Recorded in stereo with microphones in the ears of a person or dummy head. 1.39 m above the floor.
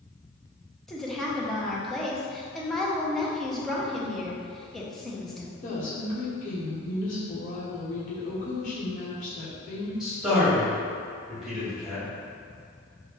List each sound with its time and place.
0.9 s a woman speaking: 5° left (ahead or behind), 0.7 m
5.6 s a woman speaking: 45° left (ahead or behind), 1.1 m
10.0 s a man speaking: 5° right (ahead or behind), 1.8 m